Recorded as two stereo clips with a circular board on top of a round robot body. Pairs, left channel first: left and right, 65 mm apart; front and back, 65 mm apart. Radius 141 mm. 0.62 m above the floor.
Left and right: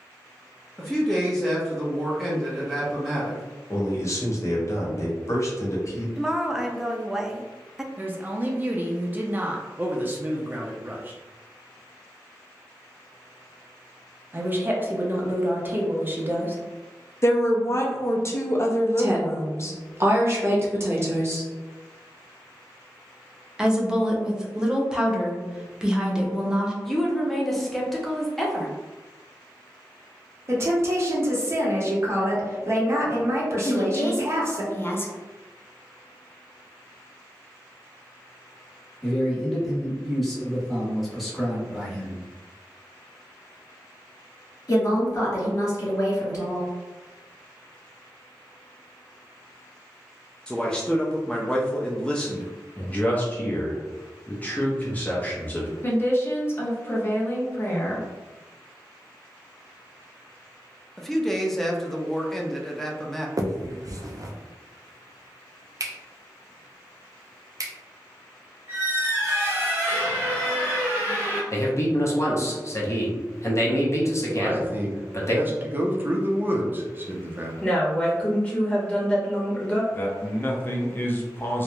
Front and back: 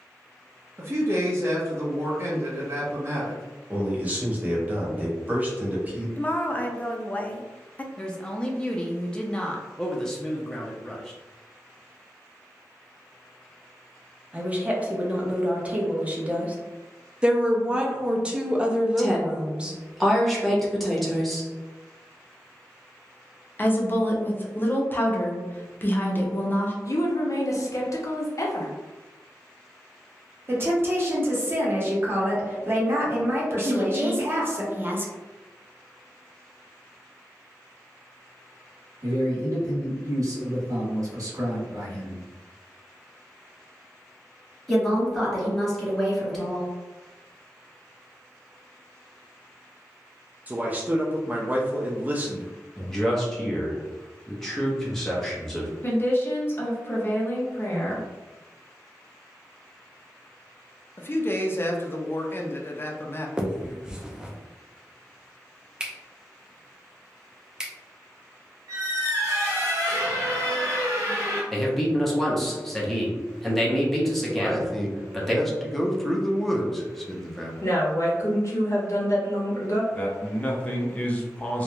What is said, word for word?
A few days after the war ended at Appomattox. Only as soon as they are done, they burst into tears. Tomorrow I am going away. There's only Beauty who did not. Over the smooth ground it rushed. I wish Hepsy would not load our table as she does. There were one or two other little Ten. rooms. Irish baked potatoes. As a bullet with little powder behind it will not. You would remain as skeptical as ever. The temptation to sin, as you call it, lay not in my persuasion half, let me ask. A very independent use of the thumb was prescribed by him. He had long thought that he must get away from it all. So I stood up with my rifle and listened. And just here, the true conceptions of conditions of prevailing prayer. A few days after the war ended at Appomattox. They have beaten us once, said he, and they may beat us again. I think but they has to go through the woods, said the family. Now, why couldn't you have done that long ago? That nothing is possible.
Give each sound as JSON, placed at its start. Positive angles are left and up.
{"t": 0.8, "sound": "a man speaking", "azimuth_deg": 180, "distance_m": 0.8}
{"t": 3.7, "sound": "a man speaking", "azimuth_deg": 120, "distance_m": 1.0}
{"t": 6.2, "sound": "a woman speaking", "azimuth_deg": -15, "distance_m": 0.5}
{"t": 8.0, "sound": "a woman speaking", "azimuth_deg": -60, "distance_m": 0.5}
{"t": 9.8, "sound": "a man speaking", "azimuth_deg": -70, "distance_m": 0.6}
{"t": 14.3, "sound": "a woman speaking", "azimuth_deg": -125, "distance_m": 0.8}
{"t": 17.2, "sound": "a woman speaking", "azimuth_deg": 110, "distance_m": 0.7}
{"t": 19.0, "sound": "a woman speaking", "azimuth_deg": -90, "distance_m": 1.0}
{"t": 23.6, "sound": "a woman speaking", "azimuth_deg": -20, "distance_m": 0.7}
{"t": 26.8, "sound": "a woman speaking", "azimuth_deg": 5, "distance_m": 0.7}
{"t": 30.5, "sound": "a woman speaking", "azimuth_deg": -130, "distance_m": 1.0}
{"t": 33.6, "sound": "a woman speaking", "azimuth_deg": 130, "distance_m": 0.7}
{"t": 39.0, "sound": "a man speaking", "azimuth_deg": 180, "distance_m": 1.5}
{"t": 44.7, "sound": "a woman speaking", "azimuth_deg": 85, "distance_m": 1.9}
{"t": 50.5, "sound": "a man speaking", "azimuth_deg": 150, "distance_m": 0.6}
{"t": 52.8, "sound": "a man speaking", "azimuth_deg": 75, "distance_m": 0.8}
{"t": 55.8, "sound": "a woman speaking", "azimuth_deg": 45, "distance_m": 0.9}
{"t": 61.0, "sound": "a man speaking", "azimuth_deg": 10, "distance_m": 0.6}
{"t": 63.4, "sound": "a finger snap", "azimuth_deg": -105, "distance_m": 0.5}
{"t": 68.7, "sound": "a squeak", "azimuth_deg": -145, "distance_m": 1.2}
{"t": 71.5, "sound": "a man speaking", "azimuth_deg": 85, "distance_m": 0.9}
{"t": 74.4, "sound": "a man speaking", "azimuth_deg": -85, "distance_m": 0.7}
{"t": 77.6, "sound": "a woman speaking", "azimuth_deg": 25, "distance_m": 1.1}
{"t": 79.9, "sound": "a man speaking", "azimuth_deg": 55, "distance_m": 0.8}